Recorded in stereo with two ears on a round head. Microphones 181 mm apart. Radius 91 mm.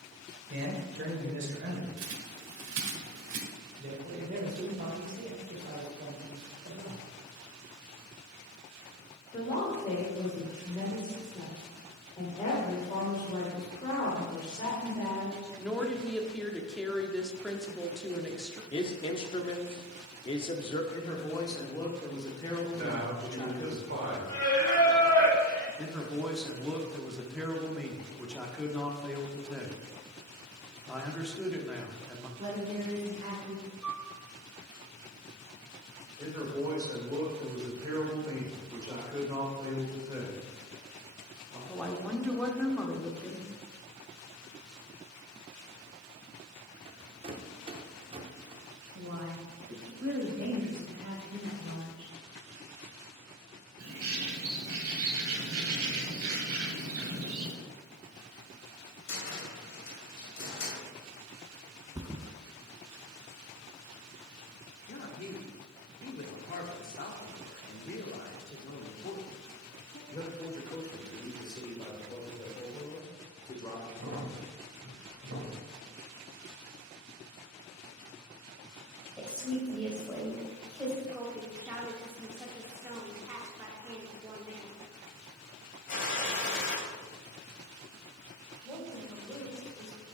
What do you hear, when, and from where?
0.5 s a man speaking: 55° right (ahead or behind), 2 m
2.0 s a bird: 75° right (ahead or behind), 1.3 m
3.8 s a man speaking: 40° right (ahead or behind), 2.5 m
9.3 s a woman speaking: 25° left (ahead or behind), 1.8 m
15.6 s a woman speaking: centre (ahead or behind), 1.0 m
18.7 s a man speaking: 25° left (ahead or behind), 0.8 m
20.9 s a man speaking: 20° left (ahead or behind), 1.3 m
22.7 s a man speaking: 55° right (ahead or behind), 1.9 m
24.3 s singing: 20° left (ahead or behind), 3.5 m
25.8 s a man speaking: centre (ahead or behind), 1.0 m
32.4 s a woman speaking: 30° right (ahead or behind), 1.7 m
33.8 s a flute: centre (ahead or behind), 1.2 m
36.2 s a man speaking: 20° right (ahead or behind), 2 m
41.7 s a woman speaking: 5° left (ahead or behind), 1.1 m
46.9 s a rattle: 25° right (ahead or behind), 0.6 m
49.0 s a woman speaking: 65° right (ahead or behind), 3 m
53.8 s a bird: 70° right (ahead or behind), 1.7 m
59.1 s a cupboard door: 70° left (ahead or behind), 2.5 m
62.0 s a thud: 20° right (ahead or behind), 0.5 m
64.9 s a woman speaking: 45° left (ahead or behind), 1.1 m
70.1 s a man speaking: 20° left (ahead or behind), 1.8 m
74.0 s a crack: 60° right (ahead or behind), 2.0 m
79.2 s a woman speaking: 5° left (ahead or behind), 3 m
81.0 s a woman speaking: 10° right (ahead or behind), 1.0 m
85.9 s a gunshot: 40° left (ahead or behind), 3 m
88.6 s a woman speaking: 15° left (ahead or behind), 2.5 m